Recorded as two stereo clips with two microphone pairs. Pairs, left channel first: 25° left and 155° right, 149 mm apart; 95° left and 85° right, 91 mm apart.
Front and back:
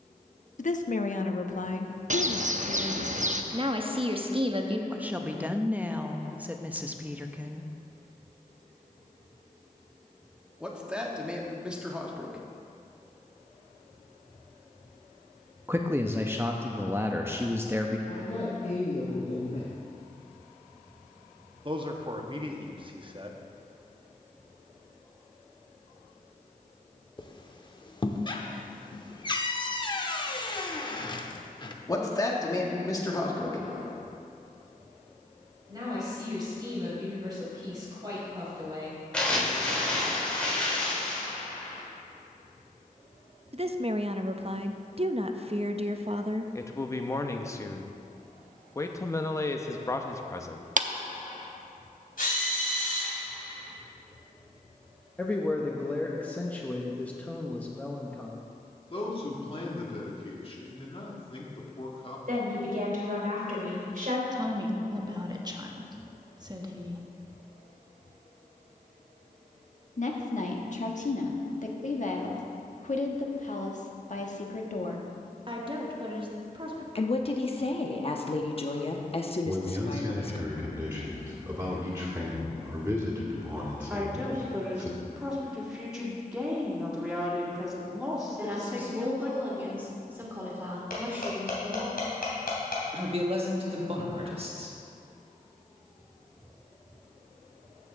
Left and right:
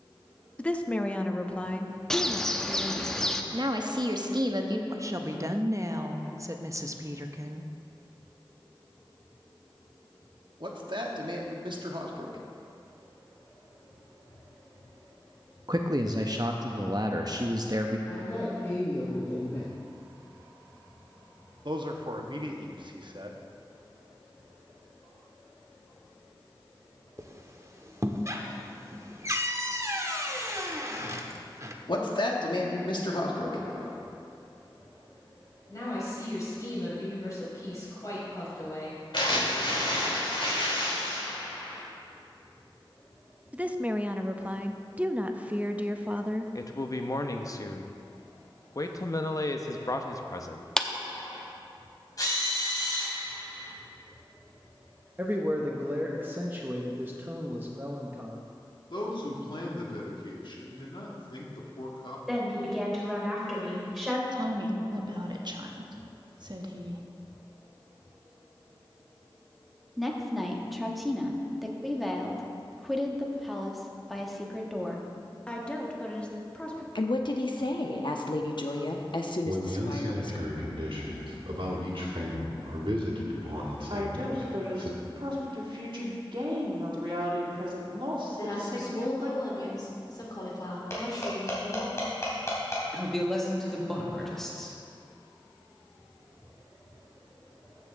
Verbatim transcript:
To this Mariana replied, "Do not lament." Now I see your scheme of u- What shall be done now? Said Missus Peterkin. What's that? Demanded Mister Hosbrook. Quickly as I shot to the ladder, she was there be- Those are for immediate use, he said. What's that? Demanded Mister Hosbrook. Now I see your scheme of universal peace quite puffed away. To this Mariana replied, "Do not fear, dear father. It will be morning soon. Wait till Menelaus has brought his present." Everywhere the glare accentuated this toneless melancholy. Those who planned the dedication did not think the poor cop. Then he began to run after me, shouting, "Tell me all about it, child," said he. Next night, Troutina, thickly veiled, quitted the palace by a secret door. I doubt but it is the prospect. And what did he say? Asked Lady Juliet, as soon as when the spider was gone. Conditions about each family are visited upon its I doubt but it is the prospect of future gain, not the reality of present loss. Then I'll take small boiled onions, some cauliflower, mushrooms, more. It'll be a lesson to the bark artists.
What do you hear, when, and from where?
0.6 s a woman speaking: 20° left, 0.7 m
2.1 s a bird: 175° left, 0.6 m
3.5 s a woman speaking: 110° right, 0.7 m
4.9 s a woman speaking: 80° right, 0.6 m
10.6 s a man speaking: 70° right, 1.2 m
15.7 s a man speaking: 85° right, 0.6 m
18.1 s a man speaking: 40° left, 1.4 m
21.6 s a man speaking: 100° right, 0.9 m
27.2 s a squeak: 30° right, 0.7 m
31.9 s a man speaking: 90° left, 1.6 m
35.7 s a woman speaking: 145° left, 4 m
39.1 s crumpling: 110° left, 3.5 m
43.5 s a woman speaking: 155° right, 0.5 m
46.5 s a man speaking: 85° left, 0.7 m
50.8 s a clap: 175° left, 0.6 m
52.2 s a drill: 45° left, 3.5 m
55.2 s a man speaking: 40° right, 0.7 m
58.9 s a man speaking: 75° left, 1.8 m
62.3 s a woman speaking: straight behind, 3.5 m
64.3 s a woman speaking: 95° right, 1.0 m
70.0 s a woman speaking: 5° left, 1.2 m
75.5 s a woman speaking: 165° left, 1.3 m
77.0 s a woman speaking: 75° left, 0.9 m
79.5 s a man speaking: 75° right, 1.7 m
83.9 s a woman speaking: 70° right, 2 m
88.4 s a woman speaking: 130° left, 2.5 m
90.9 s cutlery clinking: 35° left, 3 m
92.9 s a man speaking: 175° left, 1.4 m